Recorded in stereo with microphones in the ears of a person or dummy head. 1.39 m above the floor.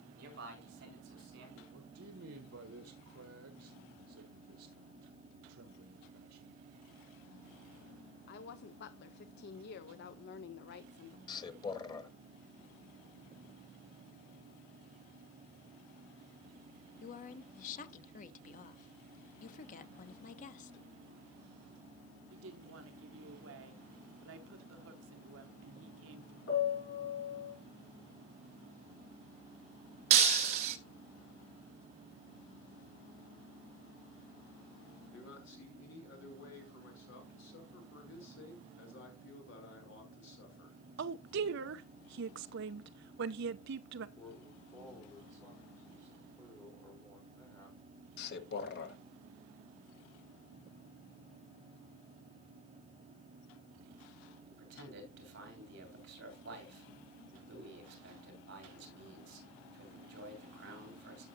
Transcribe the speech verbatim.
Nearby descendants of Stanley. What do you mean by this, Craggs? said this trembling expression. I wasn't butler fifteen years without learning the rights and the... Se porra. You are in a shocking hurry to be off. You forget one of my guests. We didn't want to give you away, but I put the hooks into him and he came through. I do not see any other way for myself to suffer for his sake, as I feel that I ought to suffer. Oh dear, he exclaimed, when he had peeped about. Se porra. He pretended to find the elixir of life. Louis expected by his means to enjoy the crown for his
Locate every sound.
0.2 s a man speaking: 55° right (ahead or behind), 3 m; by 1.6 s 65° right (ahead or behind), 4 m
1.7 s a man speaking: 85° right, 1.1 m
8.3 s a woman speaking: 60° left (ahead or behind), 0.7 m
11.3 s a man speaking: 25° left (ahead or behind), 1.3 m
17.0 s a woman speaking: 45° left (ahead or behind), 0.9 m
22.3 s a woman speaking: 80° right, 1.0 m
26.5 s a piano: 75° left (ahead or behind), 5.5 m
30.1 s breaking glass: 45° right (ahead or behind), 0.6 m
35.1 s a man speaking: 75° left (ahead or behind), 2 m
41.0 s a woman speaking: 65° right (ahead or behind), 0.6 m
44.2 s a man speaking: 20° left (ahead or behind), 4.5 m
48.2 s a man speaking: 65° left (ahead or behind), 1.3 m
54.5 s a man speaking: 65° right (ahead or behind), 3 m